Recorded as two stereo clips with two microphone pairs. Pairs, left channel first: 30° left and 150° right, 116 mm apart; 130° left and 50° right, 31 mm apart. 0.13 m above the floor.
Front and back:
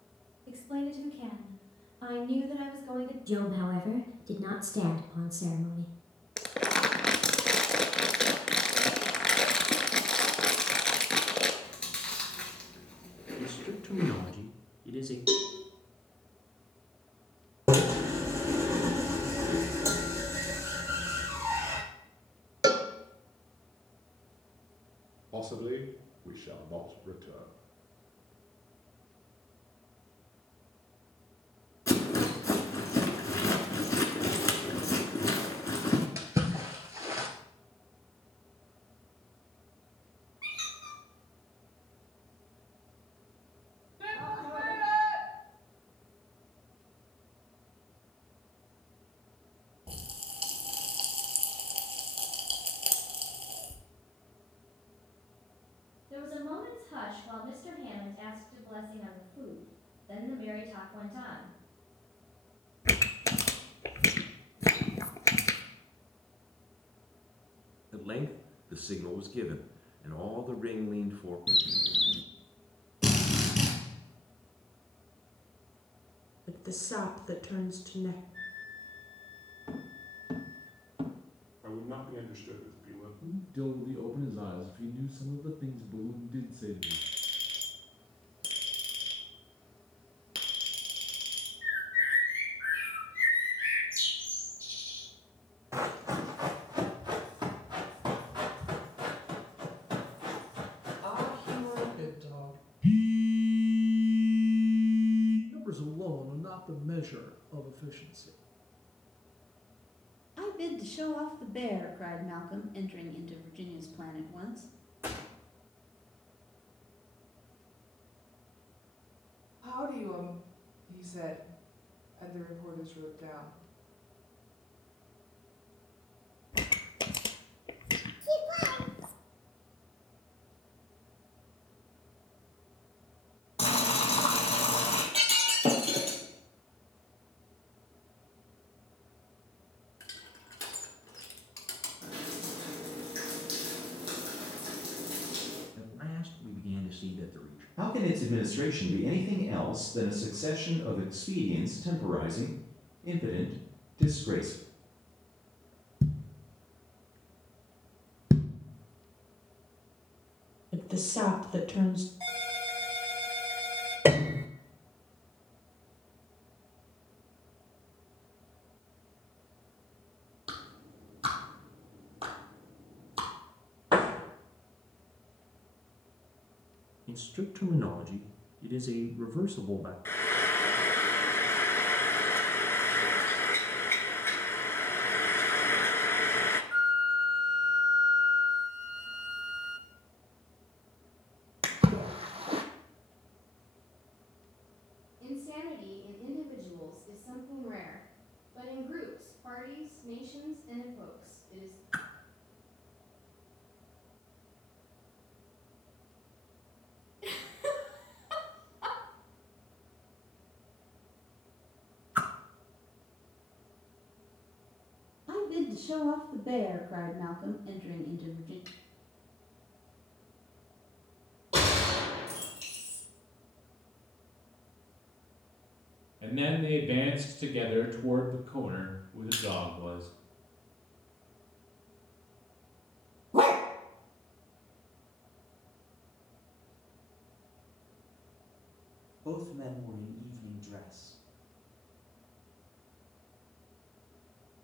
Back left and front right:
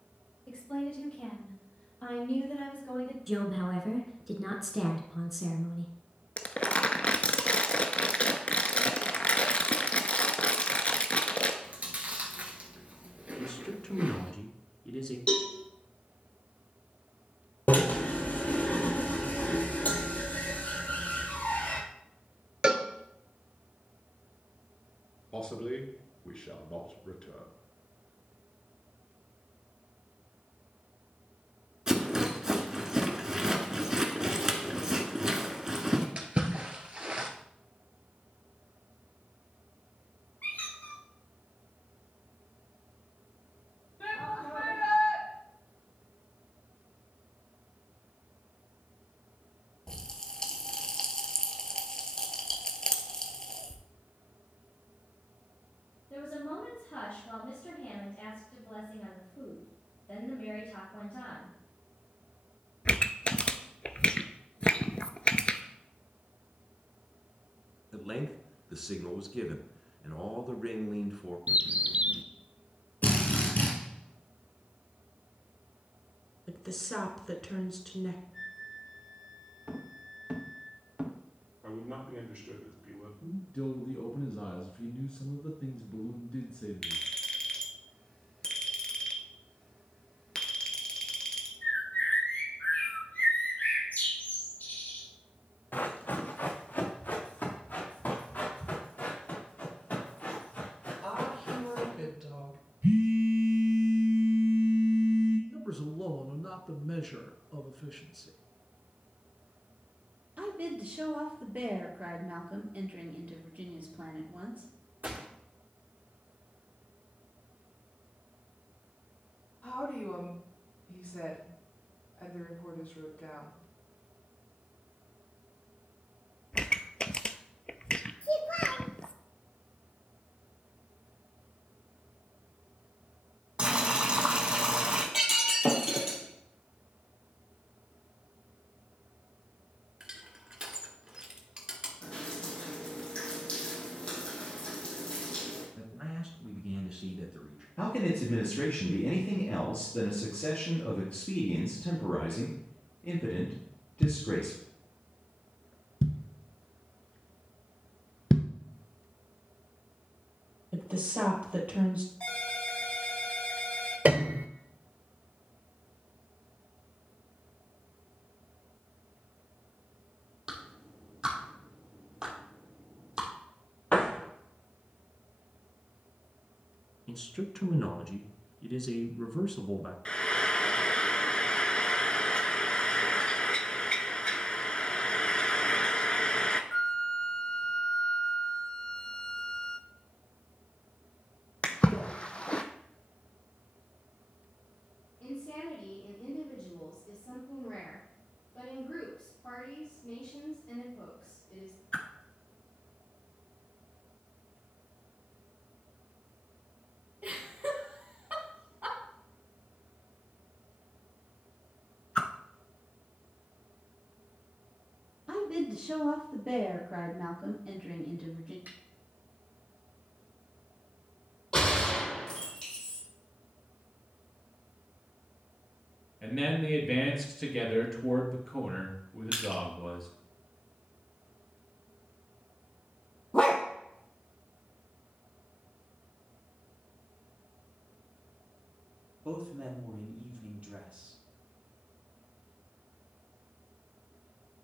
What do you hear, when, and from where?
0.5 s a woman speaking: 170° right, 4 m; by 3.2 s 155° left, 3.5 m
3.3 s a woman speaking: 130° right, 1.4 m
6.4 s crumpling: 115° left, 0.8 m
11.6 s chewing: 45° right, 1.4 m
13.4 s a man speaking: 105° left, 1.4 m
15.3 s a cowbell: 175° right, 3.5 m
17.7 s a drill: 145° left, 1.6 m
22.6 s a cowbell: 100° right, 1.0 m
25.3 s a man speaking: 175° right, 1.8 m
31.9 s a rattle: straight ahead, 1.4 m
36.2 s a splash: 90° right, 1.7 m
40.4 s a squeak: 160° left, 3.5 m
44.0 s a shout: 170° left, 4.5 m
49.9 s a pop: 165° right, 1.2 m
56.1 s a woman speaking: 165° left, 4 m
62.9 s a pop: 85° left, 0.5 m
67.9 s a man speaking: 100° right, 1.1 m
71.5 s a bird: 50° right, 0.6 m
73.0 s a drill: 125° left, 2.5 m
76.5 s a woman speaking: 55° left, 1.4 m
78.3 s a flute: 140° right, 3 m
79.7 s footsteps: 85° right, 3 m; by 81.2 s 110° right, 1.7 m
81.6 s a man speaking: 75° right, 3 m
83.2 s a man speaking: 140° left, 1.2 m
86.8 s a clink: 165° right, 1.3 m
91.6 s a bird: 150° left, 2.5 m
95.7 s running footsteps: 145° left, 1.4 m; by 101.9 s 165° left, 7.5 m
101.0 s a woman speaking: 125° right, 3 m
102.8 s a phone buzzing: 65° right, 3 m
105.5 s a man speaking: 145° right, 1.3 m
110.4 s a woman speaking: 55° right, 2.5 m
115.0 s a gunshot: 75° right, 3.5 m
119.6 s a woman speaking: 165° left, 5 m
126.5 s a pop: 70° left, 0.5 m
128.2 s a child speaking: 165° left, 1.3 m
133.6 s boiling: straight ahead, 2 m
135.1 s breaking glass: 125° right, 2.0 m
140.0 s crushing: 10° right, 2 m
142.0 s dripping: straight behind, 4 m
145.8 s a man speaking: 80° right, 1.7 m
147.8 s a man speaking: 160° left, 2.5 m
154.0 s a thud: 165° left, 0.9 m
160.7 s a woman speaking: 65° right, 3 m
162.2 s a ringtone: straight behind, 5 m
164.1 s a piano: 75° right, 0.6 m
170.5 s a clap: 115° right, 2.5 m
173.9 s a door slam: 170° left, 2.5 m
177.1 s a man speaking: 165° right, 1.2 m
180.1 s frying: 85° left, 0.6 m
186.7 s a flute: 130° left, 0.7 m
191.6 s a splash: straight behind, 0.8 m
195.2 s a woman speaking: 160° left, 3.5 m
201.9 s a whoosh: 130° left, 1.2 m
207.2 s laughter: 60° right, 3.5 m
212.2 s a whoosh: 150° left, 0.8 m
215.3 s a woman speaking: 110° right, 2 m
218.7 s a snare drum: 30° right, 1.9 m
221.5 s a gunshot: 170° right, 4 m
226.2 s a man speaking: 140° right, 3 m
229.3 s crushing: 105° right, 1.8 m
233.3 s a dog barking: 175° right, 1.7 m
239.2 s a man speaking: 90° right, 3 m